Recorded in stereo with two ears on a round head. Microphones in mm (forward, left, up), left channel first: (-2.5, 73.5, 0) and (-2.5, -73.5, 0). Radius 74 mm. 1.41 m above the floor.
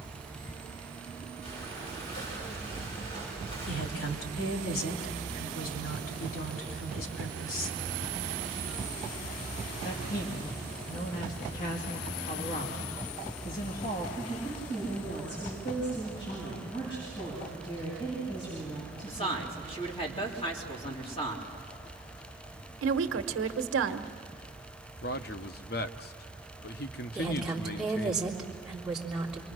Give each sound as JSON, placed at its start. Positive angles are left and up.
{"t": 1.4, "sound": "breathing", "side_deg": 30, "distance_m": 7.0}
{"t": 3.7, "sound": "a woman speaking", "side_deg": 85, "distance_m": 3.0}
{"t": 9.8, "sound": "a man speaking", "side_deg": 50, "distance_m": 1.8}
{"t": 14.2, "sound": "a woman speaking", "side_deg": 30, "distance_m": 8.5}
{"t": 19.1, "sound": "a woman speaking", "side_deg": 35, "distance_m": 3.5}
{"t": 22.8, "sound": "a woman speaking", "side_deg": -85, "distance_m": 1.1}
{"t": 25.0, "sound": "a man speaking", "side_deg": 65, "distance_m": 0.8}
{"t": 27.1, "sound": "a woman speaking", "side_deg": -5, "distance_m": 3.5}